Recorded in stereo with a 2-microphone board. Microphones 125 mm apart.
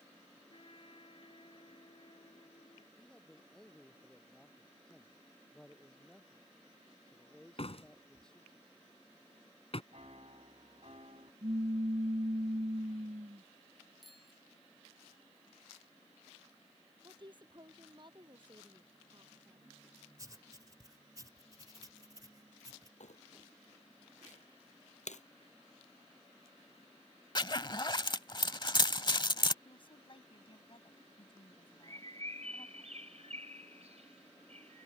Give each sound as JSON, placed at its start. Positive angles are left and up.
{"t": 0.5, "sound": "a trumpet", "side_deg": 50}
{"t": 3.0, "sound": "a man speaking", "side_deg": 5}
{"t": 7.6, "sound": "a door slam", "side_deg": 55}
{"t": 9.9, "sound": "a piano", "side_deg": -60}
{"t": 11.4, "sound": "a pop", "side_deg": -80}
{"t": 14.0, "sound": "a bicycle bell", "side_deg": 0}
{"t": 17.0, "sound": "a woman speaking", "side_deg": -40}
{"t": 20.2, "sound": "writing", "side_deg": -30}
{"t": 23.0, "sound": "crumpling", "side_deg": 80}
{"t": 27.4, "sound": "a zipper", "side_deg": 40}
{"t": 29.6, "sound": "a woman speaking", "side_deg": 45}
{"t": 31.8, "sound": "a bird", "side_deg": -65}